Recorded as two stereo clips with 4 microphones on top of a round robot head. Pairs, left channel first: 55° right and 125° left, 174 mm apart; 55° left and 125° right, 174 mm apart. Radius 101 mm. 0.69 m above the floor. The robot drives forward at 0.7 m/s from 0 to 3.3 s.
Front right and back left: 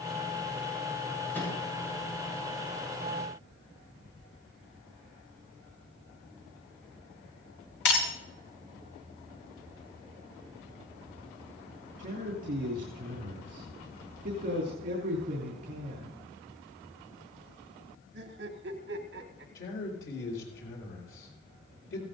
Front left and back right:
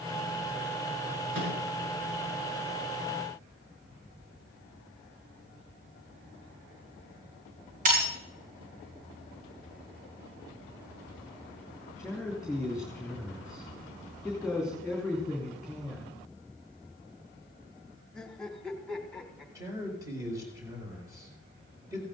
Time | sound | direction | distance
1.3 | a microwave | 135° right | 6.5 m
7.8 | breaking glass | 80° right | 4.5 m
12.0 | a man speaking | 150° left | 3.5 m
18.1 | laughter | 140° left | 2 m
19.6 | a man speaking | 55° right | 4.5 m